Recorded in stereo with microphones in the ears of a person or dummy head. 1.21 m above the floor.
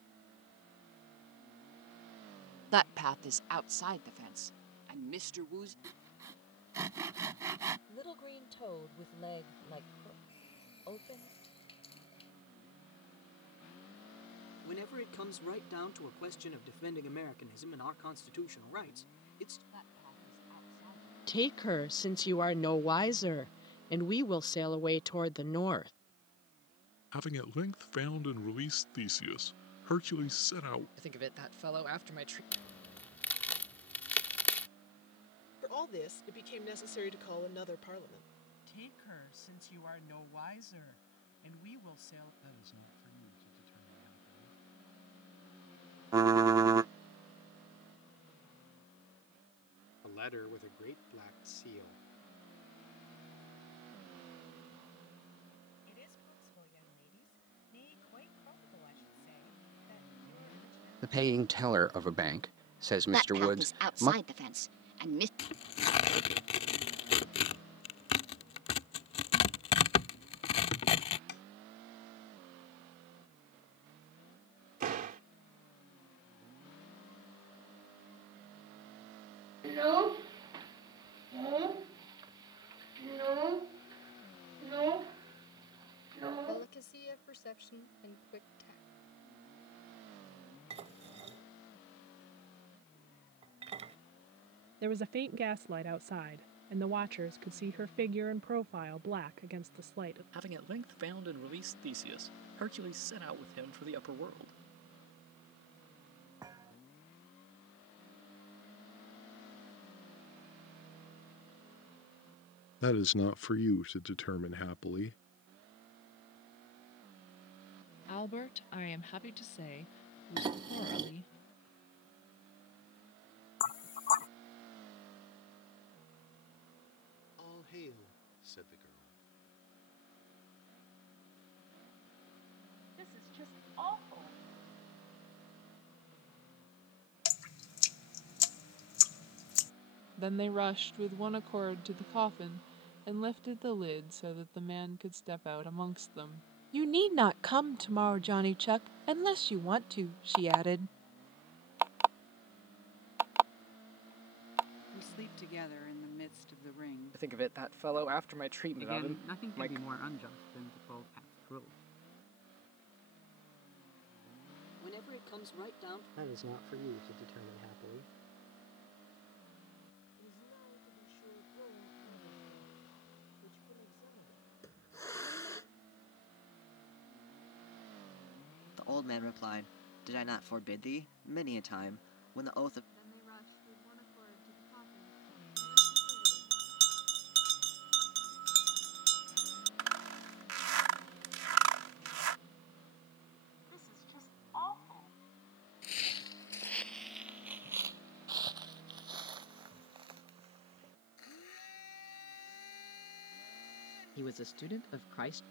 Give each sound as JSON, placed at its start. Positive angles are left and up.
{"t": 2.7, "sound": "a woman speaking", "side_deg": -80}
{"t": 5.8, "sound": "sawing", "side_deg": -20}
{"t": 7.9, "sound": "a woman speaking", "side_deg": 25}
{"t": 10.3, "sound": "a running tap", "side_deg": 25}
{"t": 14.6, "sound": "a man speaking", "side_deg": 85}
{"t": 19.7, "sound": "a woman speaking", "side_deg": 80}
{"t": 21.3, "sound": "a woman speaking", "side_deg": 15}
{"t": 27.1, "sound": "a man speaking", "side_deg": 65}
{"t": 31.0, "sound": "a man speaking", "side_deg": -70}
{"t": 32.5, "sound": "a crack", "side_deg": 5}
{"t": 35.6, "sound": "a woman speaking", "side_deg": 45}
{"t": 38.7, "sound": "a woman speaking", "side_deg": 70}
{"t": 42.4, "sound": "a man speaking", "side_deg": 75}
{"t": 46.1, "sound": "typing on a keyboard", "side_deg": -15}
{"t": 50.0, "sound": "a man speaking", "side_deg": 80}
{"t": 55.9, "sound": "a woman speaking", "side_deg": 45}
{"t": 61.0, "sound": "a man speaking", "side_deg": -20}
{"t": 63.1, "sound": "a woman speaking", "side_deg": -65}
{"t": 65.4, "sound": "tearing paper", "side_deg": 30}
{"t": 71.3, "sound": "tapping", "side_deg": 50}
{"t": 74.8, "sound": "a door slam", "side_deg": -45}
{"t": 79.6, "sound": "a child speaking", "side_deg": -25}
{"t": 86.5, "sound": "a woman speaking", "side_deg": 50}
{"t": 90.7, "sound": "dishes clattering", "side_deg": -30}
{"t": 94.8, "sound": "a woman speaking", "side_deg": -50}
{"t": 100.3, "sound": "a man speaking", "side_deg": -75}
{"t": 106.4, "sound": "a thud", "side_deg": -20}
{"t": 112.8, "sound": "a man speaking", "side_deg": 50}
{"t": 118.1, "sound": "a woman speaking", "side_deg": 35}
{"t": 120.4, "sound": "dishes clattering", "side_deg": -25}
{"t": 123.6, "sound": "knocking", "side_deg": 40}
{"t": 127.4, "sound": "a man speaking", "side_deg": 55}
{"t": 133.0, "sound": "a woman speaking", "side_deg": -40}
{"t": 137.2, "sound": "dripping", "side_deg": 70}
{"t": 140.2, "sound": "a woman speaking", "side_deg": -30}
{"t": 146.7, "sound": "a woman speaking", "side_deg": -25}
{"t": 150.3, "sound": "an alarm clock", "side_deg": -10}
{"t": 154.9, "sound": "a woman speaking", "side_deg": 55}
{"t": 157.1, "sound": "a man speaking", "side_deg": -15}
{"t": 158.8, "sound": "a man speaking", "side_deg": 10}
{"t": 164.8, "sound": "a man speaking", "side_deg": 20}
{"t": 166.2, "sound": "a man speaking", "side_deg": -85}
{"t": 170.2, "sound": "a woman speaking", "side_deg": 65}
{"t": 174.6, "sound": "a hiss", "side_deg": 15}
{"t": 178.8, "sound": "a man speaking", "side_deg": 75}
{"t": 182.9, "sound": "a woman speaking", "side_deg": 15}
{"t": 185.6, "sound": "a bell", "side_deg": -65}
{"t": 189.8, "sound": "a zipper", "side_deg": -80}
{"t": 193.7, "sound": "a woman speaking", "side_deg": 20}
{"t": 195.8, "sound": "footsteps", "side_deg": 35}
{"t": 201.2, "sound": "a blender", "side_deg": 75}
{"t": 204.2, "sound": "a man speaking", "side_deg": 55}